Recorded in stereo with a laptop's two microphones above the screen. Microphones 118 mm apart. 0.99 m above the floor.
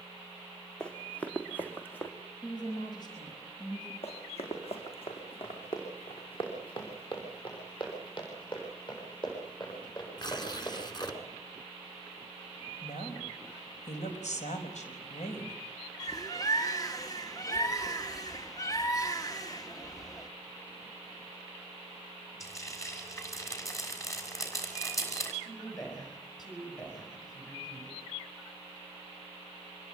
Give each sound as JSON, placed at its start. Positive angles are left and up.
{"t": 0.8, "sound": "running footsteps", "side_deg": 5, "distance_m": 3.5}
{"t": 2.4, "sound": "a woman speaking", "side_deg": 35, "distance_m": 5.5}
{"t": 4.0, "sound": "running footsteps", "side_deg": 60, "distance_m": 4.5}
{"t": 10.2, "sound": "tearing paper", "side_deg": 40, "distance_m": 2.5}
{"t": 12.8, "sound": "a woman speaking", "side_deg": 75, "distance_m": 5.5}
{"t": 16.0, "sound": "a bird", "side_deg": 30, "distance_m": 1.0}
{"t": 22.4, "sound": "frying", "side_deg": 25, "distance_m": 6.0}
{"t": 25.4, "sound": "a woman speaking", "side_deg": 35, "distance_m": 6.5}